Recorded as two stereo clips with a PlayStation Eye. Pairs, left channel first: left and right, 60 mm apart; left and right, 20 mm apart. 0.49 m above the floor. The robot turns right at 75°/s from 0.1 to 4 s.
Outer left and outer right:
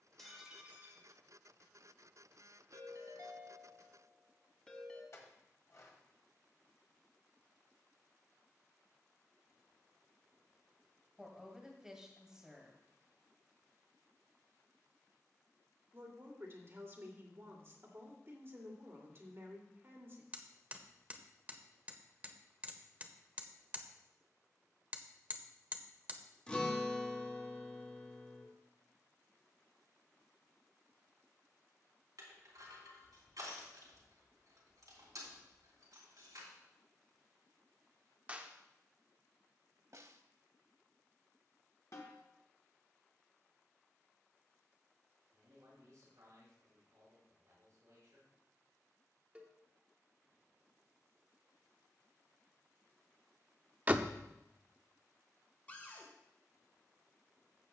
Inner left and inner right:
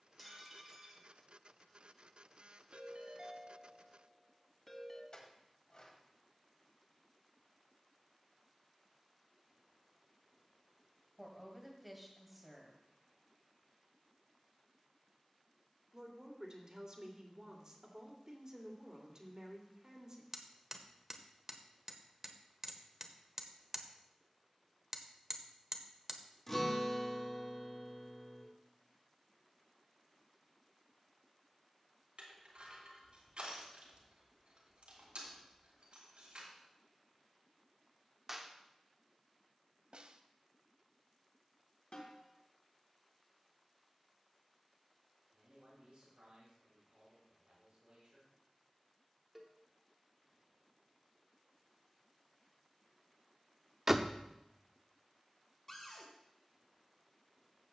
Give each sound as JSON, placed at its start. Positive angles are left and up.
{"t": 0.2, "sound": "dishes clattering", "azimuth_deg": 175, "distance_m": 1.3}
{"t": 2.7, "sound": "a ringtone", "azimuth_deg": -80, "distance_m": 1.5}
{"t": 5.1, "sound": "a clink", "side_deg": 50, "distance_m": 2.0}
{"t": 11.2, "sound": "a woman speaking", "side_deg": -5, "distance_m": 1.9}
{"t": 15.9, "sound": "a woman speaking", "side_deg": -40, "distance_m": 1.8}
{"t": 20.3, "sound": "hammering", "side_deg": -25, "distance_m": 0.8}
{"t": 26.5, "sound": "a guitar", "side_deg": 15, "distance_m": 1.4}
{"t": 32.2, "sound": "crushing", "side_deg": -75, "distance_m": 3.0}
{"t": 38.3, "sound": "a clap", "side_deg": -20, "distance_m": 0.8}
{"t": 39.9, "sound": "a snare drum", "side_deg": -60, "distance_m": 0.7}
{"t": 41.9, "sound": "a snare drum", "side_deg": 60, "distance_m": 3.0}
{"t": 45.3, "sound": "a man speaking", "side_deg": -65, "distance_m": 4.5}
{"t": 49.4, "sound": "a cowbell", "side_deg": -20, "distance_m": 1.2}
{"t": 53.9, "sound": "a door slam", "side_deg": -25, "distance_m": 0.6}
{"t": 55.7, "sound": "a cupboard door", "side_deg": 25, "distance_m": 2.0}